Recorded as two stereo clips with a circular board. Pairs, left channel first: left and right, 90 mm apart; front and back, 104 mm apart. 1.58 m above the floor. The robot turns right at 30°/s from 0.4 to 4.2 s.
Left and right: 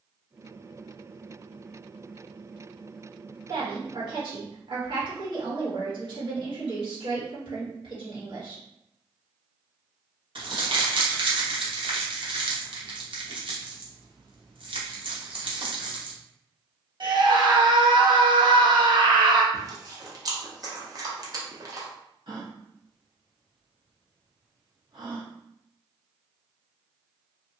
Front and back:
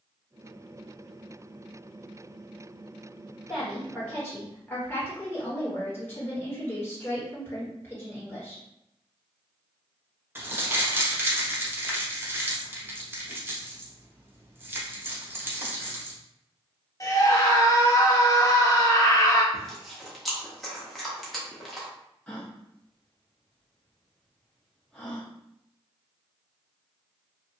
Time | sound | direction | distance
3.5 | a woman speaking | 90° right | 1.6 m
10.3 | crumpling | 110° right | 0.8 m
17.0 | a scream | 55° right | 1.0 m
19.5 | chewing | 85° right | 0.8 m
22.3 | a gasp | 75° right | 1.2 m